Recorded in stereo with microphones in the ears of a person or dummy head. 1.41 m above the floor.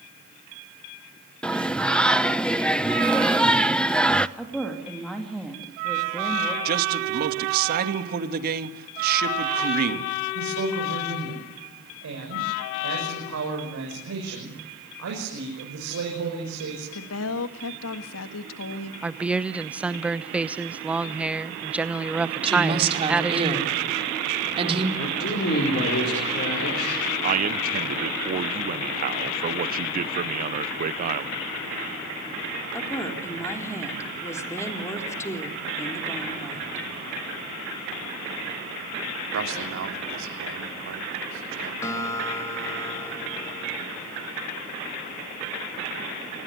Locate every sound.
1.4 s singing: 5° left (ahead or behind), 0.8 m
4.4 s a woman speaking: centre (ahead or behind), 2.5 m
6.7 s a man speaking: 50° right (ahead or behind), 2 m
10.3 s a man speaking: 80° right, 6 m
16.9 s a woman speaking: 75° left (ahead or behind), 1.5 m
19.0 s a woman speaking: 10° right (ahead or behind), 0.6 m
22.4 s a woman speaking: 30° right (ahead or behind), 4.5 m
25.0 s a man speaking: 45° left (ahead or behind), 5 m
27.2 s a man speaking: 45° right (ahead or behind), 0.8 m
32.7 s a woman speaking: 20° left (ahead or behind), 3 m
39.3 s a man speaking: 65° right (ahead or behind), 3 m
41.8 s a guitar: 20° left (ahead or behind), 2.5 m